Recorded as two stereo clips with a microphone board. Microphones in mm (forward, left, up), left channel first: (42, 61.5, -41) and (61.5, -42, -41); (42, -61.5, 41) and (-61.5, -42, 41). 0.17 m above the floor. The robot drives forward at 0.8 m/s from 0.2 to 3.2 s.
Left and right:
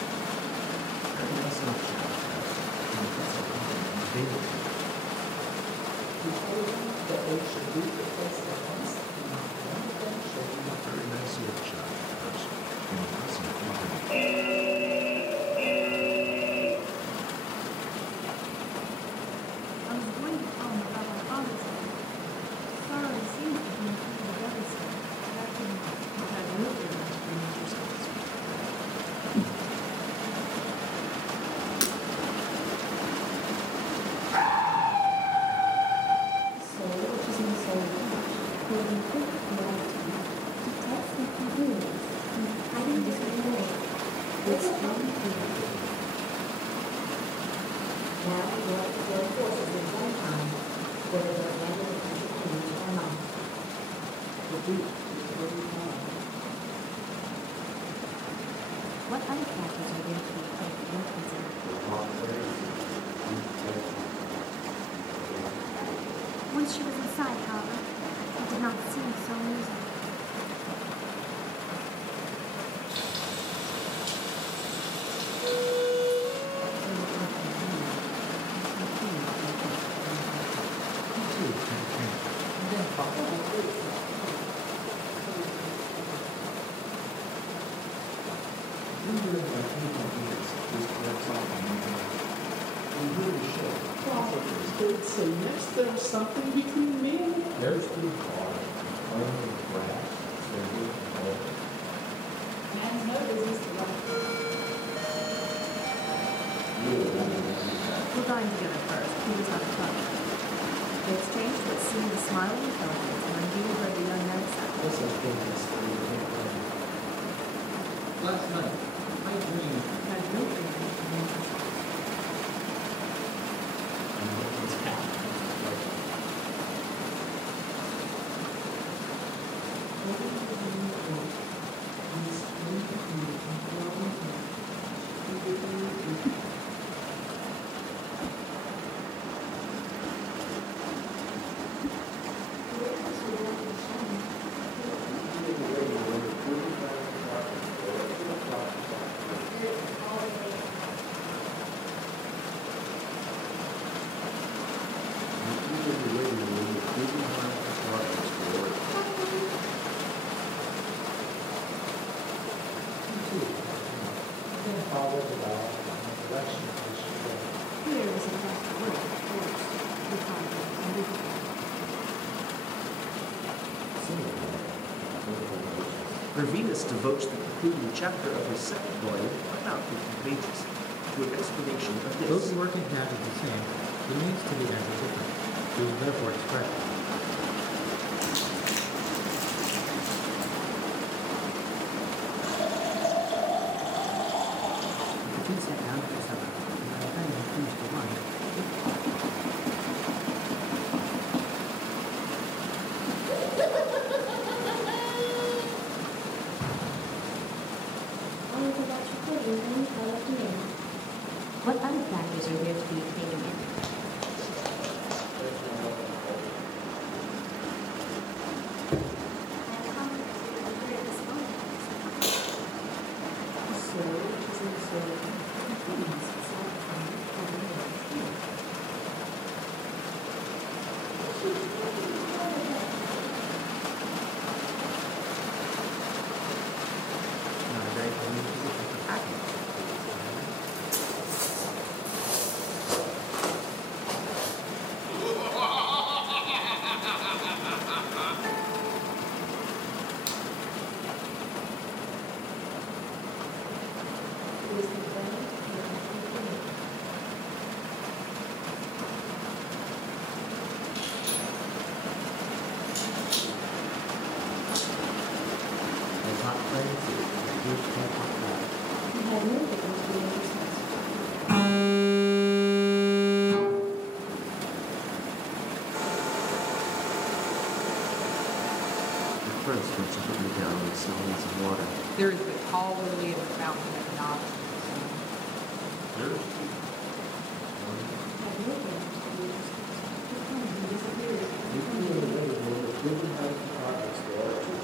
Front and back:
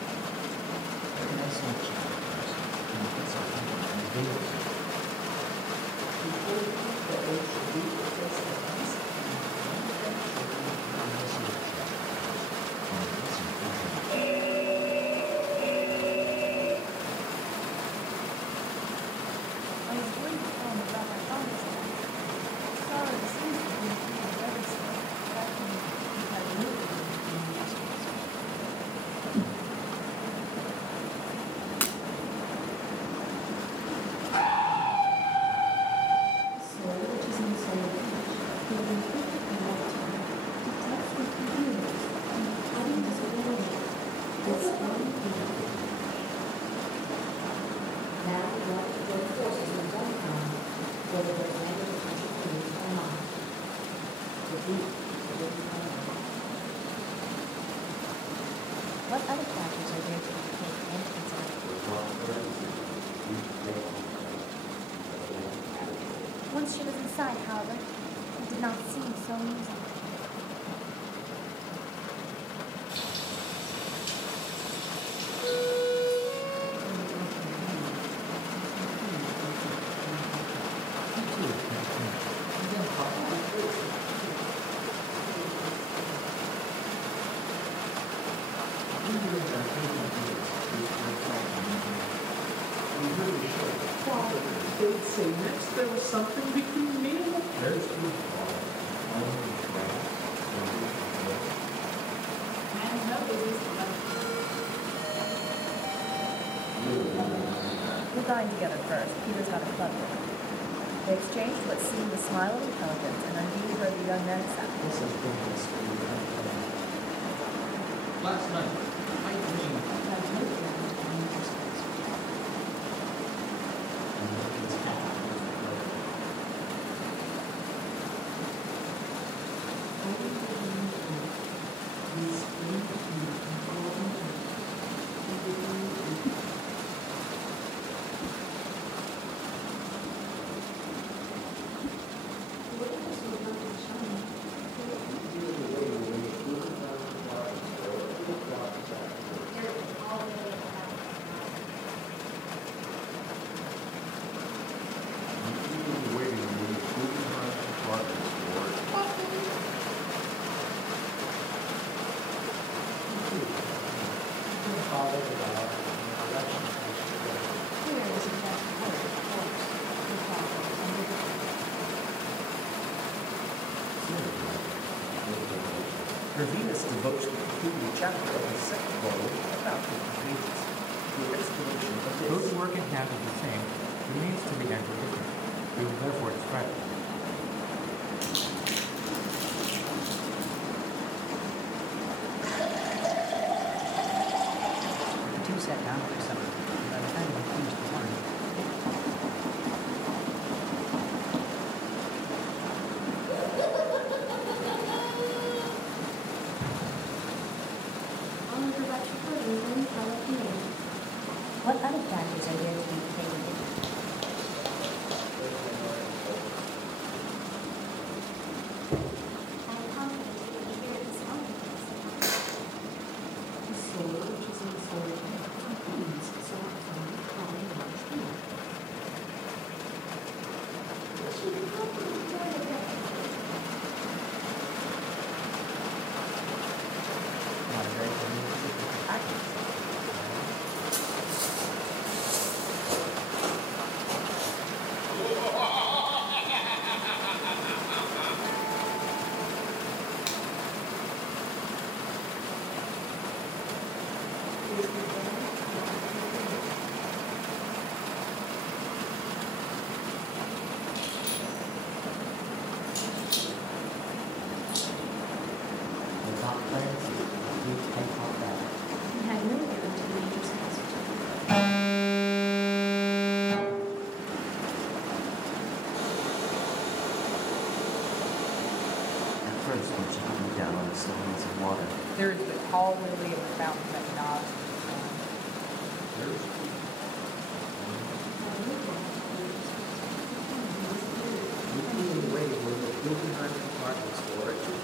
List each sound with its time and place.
1.1 s a man speaking: 145° left, 1.6 m; by 4.7 s 165° left, 3 m
6.2 s a woman speaking: 125° right, 4.5 m
10.8 s a man speaking: 165° right, 1.3 m
14.1 s an alarm: 15° left, 2.5 m
19.9 s a woman speaking: 145° left, 1.2 m
26.2 s a woman speaking: 5° left, 1.6 m
29.3 s a whoosh: 130° left, 2.5 m
31.8 s breaking glass: 60° left, 1.3 m
34.3 s a scream: 25° right, 5 m
36.5 s a woman speaking: 40° left, 3 m
42.7 s a woman speaking: 5° left, 2.5 m
44.5 s a man speaking: 85° right, 3 m
48.2 s a woman speaking: 35° left, 3.5 m
54.5 s a woman speaking: 5° right, 5.5 m
59.1 s a woman speaking: 125° right, 1.0 m
61.6 s a man speaking: 135° right, 4.5 m
66.5 s a woman speaking: 160° right, 1.1 m
72.9 s frying: 45° right, 5 m
75.4 s a violin: 60° right, 1.1 m
76.8 s a woman speaking: 60° left, 2.5 m
81.2 s a man speaking: 160° right, 2 m
83.1 s a woman speaking: 155° right, 4.5 m
89.0 s a man speaking: 100° left, 3 m
94.0 s a woman speaking: 120° right, 3.5 m
97.6 s a man speaking: 40° left, 3.5 m
102.7 s a woman speaking: 105° left, 3 m
104.1 s a doorbell: 45° left, 3.5 m
108.1 s a woman speaking: 130° left, 1.1 m
114.8 s a man speaking: 55° right, 4.5 m
118.2 s a man speaking: 110° right, 1.7 m
119.9 s a woman speaking: 160° left, 1.8 m
124.2 s a man speaking: 10° left, 3.5 m
130.0 s a woman speaking: 75° right, 6.5 m
136.2 s a whoosh: 10° left, 0.9 m
142.7 s a woman speaking: 30° right, 4 m
145.0 s a man speaking: 20° right, 5.5 m
149.5 s a woman speaking: 140° left, 3 m
155.4 s a man speaking: 80° right, 1.5 m
158.9 s a child speaking: 150° left, 1.3 m
163.1 s a man speaking: 115° right, 5.5 m
167.8 s a woman speaking: 145° left, 1.3 m
174.0 s a man speaking: 115° right, 3 m
176.3 s a man speaking: 10° left, 1.3 m
182.3 s a man speaking: 115° left, 1.3 m
188.2 s crumpling: 160° left, 3 m
192.4 s a running tap: 80° left, 2.5 m
195.2 s a man speaking: 110° right, 1.1 m
198.8 s tapping: 150° right, 4 m
203.1 s laughter: 10° left, 4.5 m
206.6 s an explosion: straight behind, 2.5 m
208.5 s a woman speaking: 85° right, 3 m
211.6 s a woman speaking: 35° left, 1.7 m
213.6 s a zipper: 175° right, 1.5 m
215.4 s hammering: 170° right, 4.5 m
219.7 s a woman speaking: 160° left, 2.5 m
222.2 s a gunshot: 110° left, 1.2 m
223.7 s a woman speaking: 80° right, 2.5 m
225.6 s a woman speaking: 145° right, 3 m
231.2 s a woman speaking: 105° right, 2.5 m
237.7 s a man speaking: 160° right, 1.2 m
240.7 s footsteps: 140° right, 3.5 m; by 244.6 s 175° left, 3.5 m
245.1 s laughter: 5° left, 1.4 m
248.4 s a guitar: 155° right, 6.5 m
250.3 s a finger snap: 110° right, 1.9 m
254.6 s a woman speaking: 60° right, 3 m
260.9 s keys jangling: 60° right, 5 m
266.2 s a man speaking: 150° left, 1.6 m
269.1 s a woman speaking: 100° right, 4 m
271.5 s an alarm: 80° right, 1.3 m
275.9 s a hair dryer: 15° right, 3 m
279.5 s a man speaking: 55° right, 1.4 m
282.2 s a woman speaking: 30° left, 1.0 m
286.1 s a man speaking: 10° right, 1.7 m
288.3 s a woman speaking: 55° right, 2.5 m
290.3 s a woman speaking: 20° right, 2.5 m
291.7 s a man speaking: 100° right, 2.5 m